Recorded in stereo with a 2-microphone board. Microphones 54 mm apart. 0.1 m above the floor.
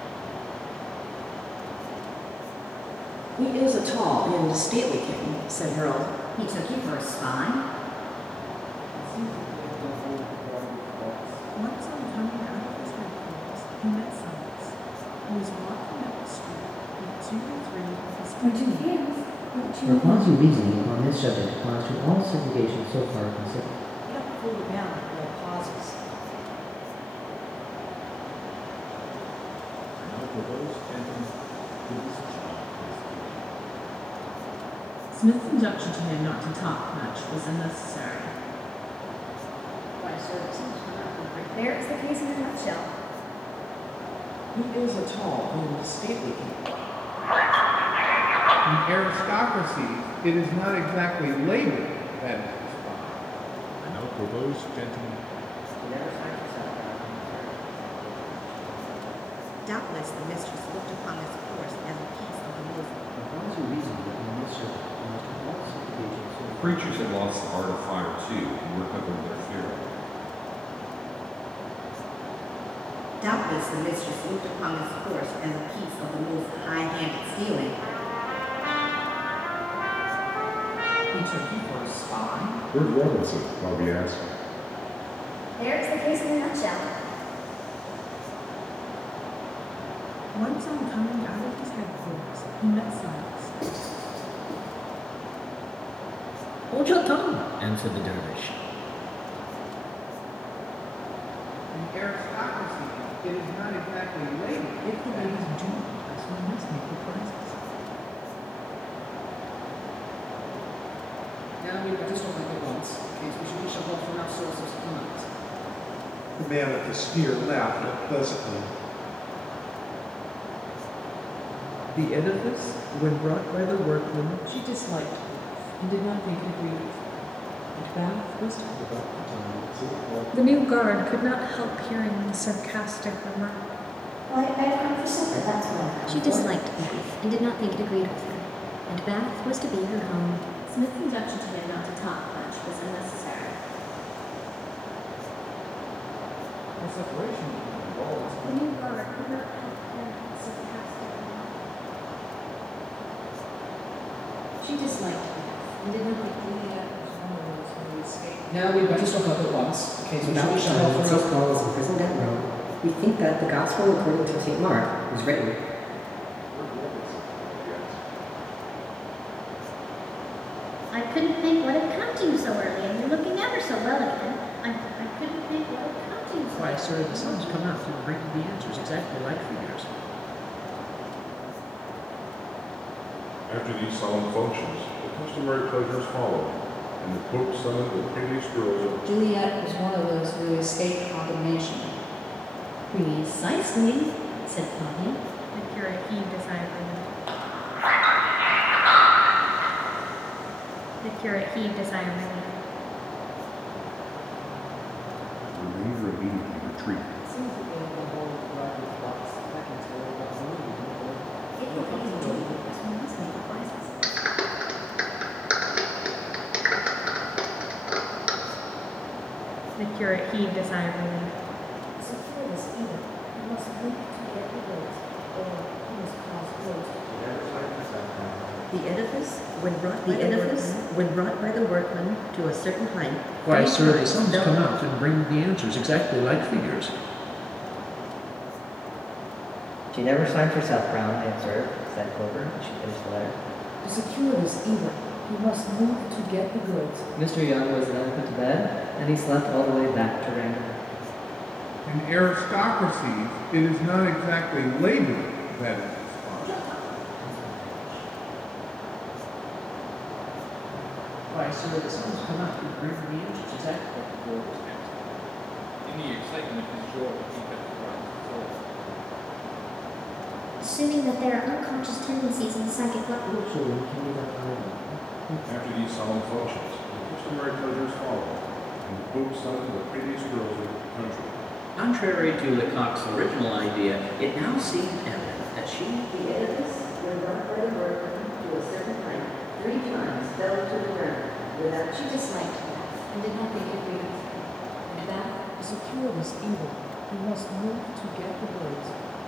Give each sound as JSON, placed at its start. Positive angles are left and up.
{"t": 3.4, "sound": "a woman speaking", "side_deg": -40, "distance_m": 2.5}
{"t": 6.4, "sound": "a woman speaking", "side_deg": 25, "distance_m": 1.7}
{"t": 8.9, "sound": "a man speaking", "side_deg": -50, "distance_m": 2.5}
{"t": 11.6, "sound": "a woman speaking", "side_deg": 5, "distance_m": 1.4}
{"t": 18.4, "sound": "a woman speaking", "side_deg": 5, "distance_m": 2.5}
{"t": 19.9, "sound": "a man speaking", "side_deg": -35, "distance_m": 1.6}
{"t": 24.1, "sound": "a man speaking", "side_deg": -5, "distance_m": 3.5}
{"t": 30.0, "sound": "a man speaking", "side_deg": 20, "distance_m": 1.6}
{"t": 35.1, "sound": "a woman speaking", "side_deg": 15, "distance_m": 1.6}
{"t": 40.0, "sound": "a man speaking", "side_deg": 15, "distance_m": 2.0}
{"t": 41.5, "sound": "a woman speaking", "side_deg": 50, "distance_m": 2.5}
{"t": 44.5, "sound": "a woman speaking", "side_deg": 50, "distance_m": 2.0}
{"t": 46.6, "sound": "a man speaking", "side_deg": 10, "distance_m": 5.0}
{"t": 48.6, "sound": "a man speaking", "side_deg": -30, "distance_m": 1.7}
{"t": 53.8, "sound": "a man speaking", "side_deg": 15, "distance_m": 1.1}
{"t": 55.8, "sound": "a man speaking", "side_deg": -55, "distance_m": 2.5}
{"t": 59.7, "sound": "a woman speaking", "side_deg": 10, "distance_m": 1.1}
{"t": 63.1, "sound": "a man speaking", "side_deg": -40, "distance_m": 2.5}
{"t": 66.5, "sound": "a man speaking", "side_deg": -30, "distance_m": 2.5}
{"t": 73.2, "sound": "a woman speaking", "side_deg": -30, "distance_m": 1.9}
{"t": 77.8, "sound": "a trumpet", "side_deg": -40, "distance_m": 4.0}
{"t": 81.1, "sound": "a woman speaking", "side_deg": 40, "distance_m": 3.5}
{"t": 82.7, "sound": "a man speaking", "side_deg": 40, "distance_m": 1.9}
{"t": 85.6, "sound": "a woman speaking", "side_deg": 65, "distance_m": 4.0}
{"t": 90.3, "sound": "a woman speaking", "side_deg": 15, "distance_m": 1.3}
{"t": 93.6, "sound": "writing", "side_deg": -5, "distance_m": 4.0}
{"t": 96.7, "sound": "a man speaking", "side_deg": 30, "distance_m": 1.3}
{"t": 101.7, "sound": "a man speaking", "side_deg": 30, "distance_m": 3.5}
{"t": 104.8, "sound": "a woman speaking", "side_deg": -20, "distance_m": 1.1}
{"t": 111.6, "sound": "a man speaking", "side_deg": 35, "distance_m": 1.8}
{"t": 116.4, "sound": "a man speaking", "side_deg": 25, "distance_m": 2.0}
{"t": 122.0, "sound": "a woman speaking", "side_deg": 35, "distance_m": 1.3}
{"t": 124.5, "sound": "a woman speaking", "side_deg": 60, "distance_m": 2.5}
{"t": 128.7, "sound": "a man speaking", "side_deg": -25, "distance_m": 2.5}
{"t": 130.3, "sound": "a woman speaking", "side_deg": 5, "distance_m": 1.3}
{"t": 134.3, "sound": "a woman speaking", "side_deg": -70, "distance_m": 5.0}
{"t": 136.1, "sound": "a woman speaking", "side_deg": 10, "distance_m": 1.1}
{"t": 140.7, "sound": "a woman speaking", "side_deg": 50, "distance_m": 2.5}
{"t": 146.8, "sound": "a man speaking", "side_deg": 40, "distance_m": 1.9}
{"t": 148.4, "sound": "a woman speaking", "side_deg": 20, "distance_m": 2.5}
{"t": 154.6, "sound": "a woman speaking", "side_deg": -55, "distance_m": 3.0}
{"t": 156.4, "sound": "a woman speaking", "side_deg": -50, "distance_m": 3.0}
{"t": 158.5, "sound": "a man speaking", "side_deg": 10, "distance_m": 2.5}
{"t": 160.2, "sound": "a man speaking", "side_deg": -35, "distance_m": 2.0}
{"t": 166.5, "sound": "a man speaking", "side_deg": -40, "distance_m": 5.0}
{"t": 170.9, "sound": "a woman speaking", "side_deg": -20, "distance_m": 1.9}
{"t": 175.0, "sound": "a woman speaking", "side_deg": -45, "distance_m": 2.0}
{"t": 176.6, "sound": "a man speaking", "side_deg": -10, "distance_m": 1.3}
{"t": 183.5, "sound": "a man speaking", "side_deg": 25, "distance_m": 3.0}
{"t": 189.1, "sound": "a woman speaking", "side_deg": 20, "distance_m": 3.5}
{"t": 192.9, "sound": "a woman speaking", "side_deg": 30, "distance_m": 2.0}
{"t": 195.5, "sound": "a woman speaking", "side_deg": 0, "distance_m": 1.4}
{"t": 197.3, "sound": "a man speaking", "side_deg": -50, "distance_m": 2.5}
{"t": 201.0, "sound": "a woman speaking", "side_deg": -5, "distance_m": 1.2}
{"t": 205.5, "sound": "a man speaking", "side_deg": 0, "distance_m": 1.6}
{"t": 207.2, "sound": "a man speaking", "side_deg": 65, "distance_m": 3.5}
{"t": 211.6, "sound": "a woman speaking", "side_deg": 60, "distance_m": 3.5}
{"t": 214.0, "sound": "a clap", "side_deg": -25, "distance_m": 1.2}
{"t": 219.8, "sound": "a woman speaking", "side_deg": 20, "distance_m": 1.1}
{"t": 222.0, "sound": "a woman speaking", "side_deg": -60, "distance_m": 4.0}
{"t": 227.1, "sound": "a man speaking", "side_deg": -70, "distance_m": 5.0}
{"t": 228.7, "sound": "a woman speaking", "side_deg": -5, "distance_m": 1.3}
{"t": 230.1, "sound": "a woman speaking", "side_deg": 10, "distance_m": 1.3}
{"t": 233.5, "sound": "a man speaking", "side_deg": -10, "distance_m": 1.5}
{"t": 239.9, "sound": "a man speaking", "side_deg": 15, "distance_m": 2.5}
{"t": 243.8, "sound": "a woman speaking", "side_deg": -30, "distance_m": 1.8}
{"t": 247.2, "sound": "a man speaking", "side_deg": 30, "distance_m": 2.0}
{"t": 251.9, "sound": "a man speaking", "side_deg": 40, "distance_m": 1.6}
{"t": 256.3, "sound": "a man speaking", "side_deg": -60, "distance_m": 3.0}
{"t": 261.3, "sound": "a man speaking", "side_deg": -75, "distance_m": 4.5}
{"t": 263.9, "sound": "a man speaking", "side_deg": -20, "distance_m": 1.9}
{"t": 270.6, "sound": "a woman speaking", "side_deg": -15, "distance_m": 2.0}
{"t": 273.3, "sound": "a man speaking", "side_deg": 40, "distance_m": 1.5}
{"t": 275.5, "sound": "a man speaking", "side_deg": -5, "distance_m": 2.5}
{"t": 281.8, "sound": "a man speaking", "side_deg": -15, "distance_m": 2.0}
{"t": 286.1, "sound": "a woman speaking", "side_deg": -65, "distance_m": 4.0}
{"t": 291.9, "sound": "a woman speaking", "side_deg": -35, "distance_m": 5.0}
{"t": 295.6, "sound": "a woman speaking", "side_deg": 15, "distance_m": 2.0}